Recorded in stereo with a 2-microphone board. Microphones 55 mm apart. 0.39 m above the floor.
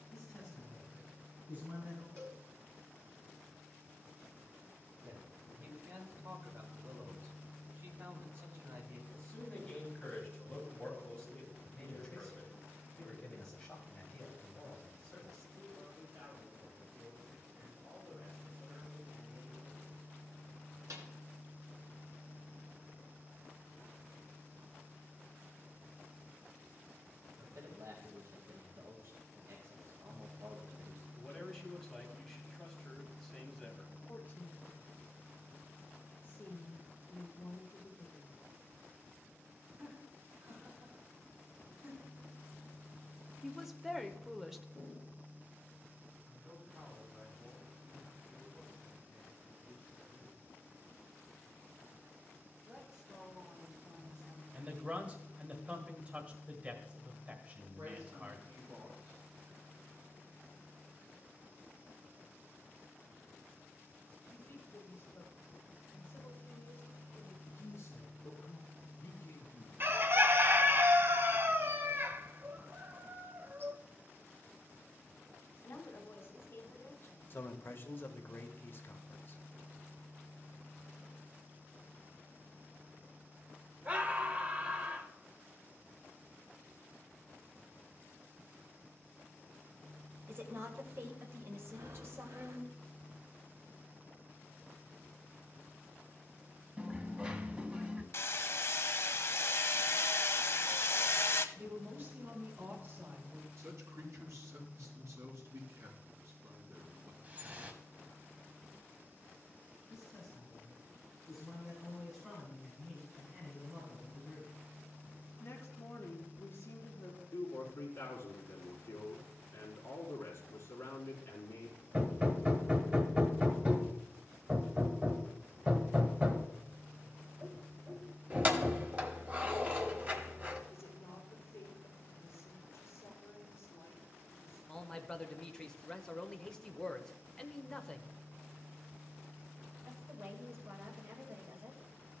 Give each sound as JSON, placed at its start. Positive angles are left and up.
{"t": 0.1, "sound": "a man speaking", "side_deg": -5, "distance_m": 5.5}
{"t": 2.2, "sound": "a cowbell", "side_deg": -60, "distance_m": 2.0}
{"t": 5.0, "sound": "a man speaking", "side_deg": -45, "distance_m": 2.5}
{"t": 9.1, "sound": "a man speaking", "side_deg": 20, "distance_m": 5.5}
{"t": 11.6, "sound": "a man speaking", "side_deg": 10, "distance_m": 2.5}
{"t": 15.6, "sound": "a man speaking", "side_deg": -30, "distance_m": 4.0}
{"t": 20.9, "sound": "a snare drum", "side_deg": -70, "distance_m": 1.6}
{"t": 27.4, "sound": "a man speaking", "side_deg": -65, "distance_m": 2.0}
{"t": 31.1, "sound": "a man speaking", "side_deg": 5, "distance_m": 2.5}
{"t": 34.1, "sound": "a woman speaking", "side_deg": 30, "distance_m": 1.7}
{"t": 39.8, "sound": "laughter", "side_deg": -50, "distance_m": 4.0}
{"t": 43.4, "sound": "a woman speaking", "side_deg": -5, "distance_m": 1.0}
{"t": 44.8, "sound": "footsteps", "side_deg": -5, "distance_m": 4.5}
{"t": 46.2, "sound": "a man speaking", "side_deg": -15, "distance_m": 3.5}
{"t": 52.6, "sound": "a woman speaking", "side_deg": -5, "distance_m": 6.0}
{"t": 54.5, "sound": "a man speaking", "side_deg": -25, "distance_m": 1.7}
{"t": 57.8, "sound": "a woman speaking", "side_deg": -40, "distance_m": 4.5}
{"t": 64.3, "sound": "a woman speaking", "side_deg": 50, "distance_m": 1.8}
{"t": 67.5, "sound": "a man speaking", "side_deg": 50, "distance_m": 2.5}
{"t": 69.8, "sound": "a bird", "side_deg": -45, "distance_m": 0.7}
{"t": 75.6, "sound": "a woman speaking", "side_deg": 50, "distance_m": 2.0}
{"t": 77.3, "sound": "a man speaking", "side_deg": 45, "distance_m": 1.1}
{"t": 83.8, "sound": "a scream", "side_deg": -30, "distance_m": 1.5}
{"t": 90.3, "sound": "a woman speaking", "side_deg": -50, "distance_m": 1.7}
{"t": 91.6, "sound": "breathing", "side_deg": -65, "distance_m": 1.1}
{"t": 96.8, "sound": "a dropped coin", "side_deg": -20, "distance_m": 0.8}
{"t": 98.1, "sound": "hammering", "side_deg": 50, "distance_m": 0.5}
{"t": 101.5, "sound": "a woman speaking", "side_deg": -40, "distance_m": 2.0}
{"t": 103.6, "sound": "a man speaking", "side_deg": -65, "distance_m": 3.5}
{"t": 107.2, "sound": "dripping", "side_deg": -30, "distance_m": 1.1}
{"t": 109.9, "sound": "a man speaking", "side_deg": 0, "distance_m": 4.5}
{"t": 115.4, "sound": "a woman speaking", "side_deg": 45, "distance_m": 3.0}
{"t": 117.3, "sound": "a man speaking", "side_deg": 50, "distance_m": 4.0}
{"t": 121.9, "sound": "hammering", "side_deg": -25, "distance_m": 1.6}
{"t": 128.3, "sound": "keys jangling", "side_deg": -30, "distance_m": 1.2}
{"t": 130.7, "sound": "a woman speaking", "side_deg": 50, "distance_m": 4.0}
{"t": 134.7, "sound": "a man speaking", "side_deg": 15, "distance_m": 1.0}
{"t": 139.8, "sound": "a woman speaking", "side_deg": -55, "distance_m": 2.0}